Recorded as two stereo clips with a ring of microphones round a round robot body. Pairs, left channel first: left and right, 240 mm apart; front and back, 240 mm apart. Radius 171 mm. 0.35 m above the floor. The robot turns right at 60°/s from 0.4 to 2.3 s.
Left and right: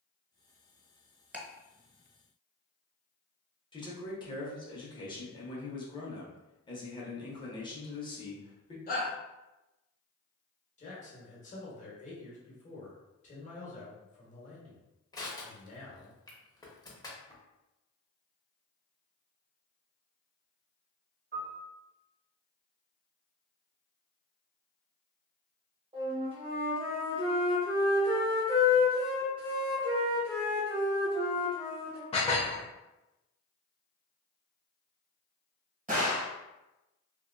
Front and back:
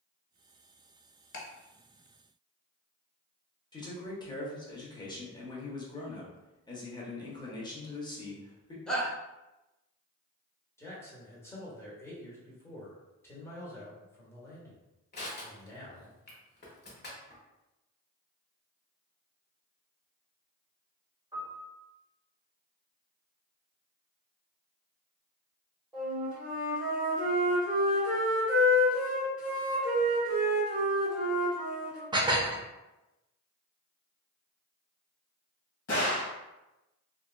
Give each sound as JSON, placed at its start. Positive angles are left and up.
{"t": 1.3, "sound": "ticking", "azimuth_deg": -5, "distance_m": 1.0}
{"t": 3.7, "sound": "a man speaking", "azimuth_deg": 45, "distance_m": 1.0}
{"t": 8.9, "sound": "a shout", "azimuth_deg": 85, "distance_m": 1.1}
{"t": 10.8, "sound": "a man speaking", "azimuth_deg": 70, "distance_m": 1.2}
{"t": 15.1, "sound": "crushing", "azimuth_deg": 20, "distance_m": 1.1}
{"t": 21.3, "sound": "a piano", "azimuth_deg": -105, "distance_m": 1.8}
{"t": 25.9, "sound": "a flute", "azimuth_deg": -100, "distance_m": 1.5}
{"t": 32.1, "sound": "dishes clattering", "azimuth_deg": 125, "distance_m": 0.5}
{"t": 35.9, "sound": "a gunshot", "azimuth_deg": -40, "distance_m": 1.6}